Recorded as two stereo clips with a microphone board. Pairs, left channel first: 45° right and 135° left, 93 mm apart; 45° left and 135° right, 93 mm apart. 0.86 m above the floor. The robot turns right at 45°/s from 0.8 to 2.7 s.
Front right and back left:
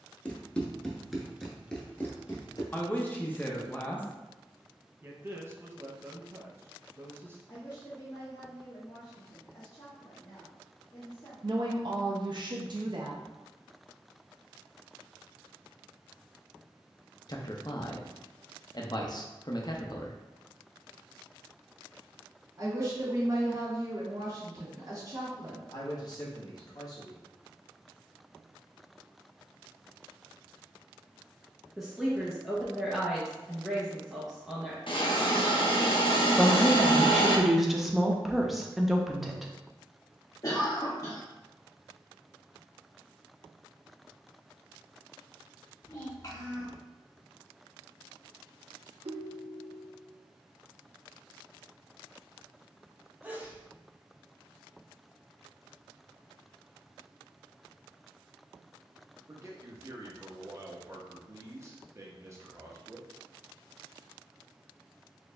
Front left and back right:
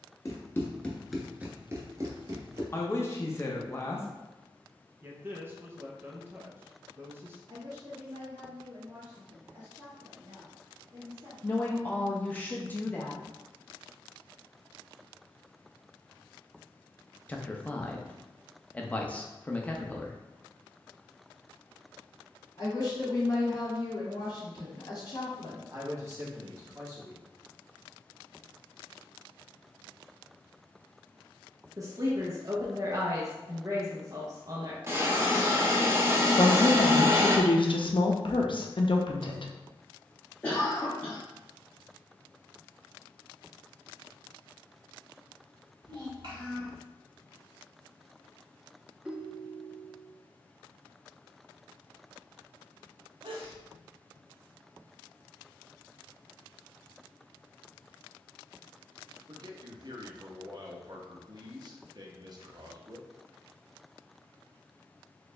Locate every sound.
0.2 s running footsteps: 20° left, 1.0 m; by 2.6 s 80° right, 1.3 m
2.7 s a man speaking: 10° left, 0.6 m
5.0 s a man speaking: straight behind, 0.7 m
7.5 s a woman speaking: 90° right, 1.2 m
11.4 s a woman speaking: 110° left, 0.5 m
17.3 s a man speaking: 25° right, 0.5 m
22.6 s a woman speaking: 90° left, 1.9 m
25.7 s a man speaking: 80° right, 1.2 m
31.8 s a woman speaking: 135° right, 0.7 m
34.9 s a hiss: 75° right, 0.7 m
36.4 s a woman speaking: 45° left, 0.6 m
40.4 s a cough: 20° right, 0.6 m
45.8 s a child speaking: 95° right, 1.6 m
49.0 s a ringtone: 140° left, 0.5 m
53.2 s a sneeze: 155° right, 1.0 m
59.3 s a man speaking: 170° right, 0.8 m